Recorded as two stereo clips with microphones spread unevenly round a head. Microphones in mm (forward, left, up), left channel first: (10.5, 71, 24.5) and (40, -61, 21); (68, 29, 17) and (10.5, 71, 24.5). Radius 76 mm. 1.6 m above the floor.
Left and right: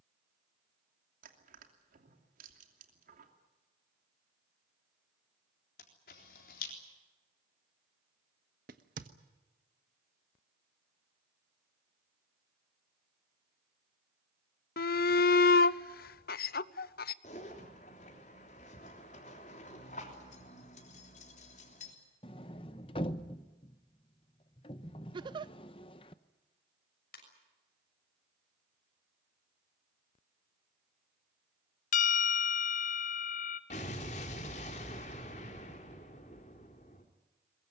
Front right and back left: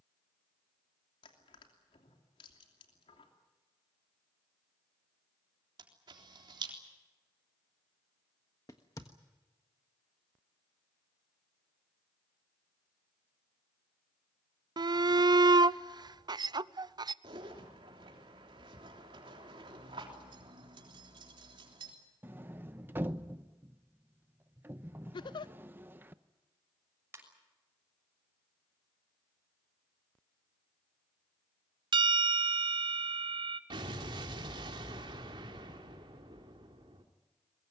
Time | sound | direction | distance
1.2 | crushing | 55° right | 3 m
5.8 | a camera shutter | 135° left | 3.5 m
8.7 | a crack | 105° right | 1.2 m
14.8 | a shout | 120° left | 0.8 m
17.2 | a zipper | 150° left | 3.5 m
22.2 | a sliding door | 120° left | 0.7 m
25.1 | a giggle | 20° right | 0.6 m
27.1 | a ringtone | 90° left | 6.5 m
31.9 | a bell | 140° left | 0.9 m
33.7 | an explosion | 150° left | 2.5 m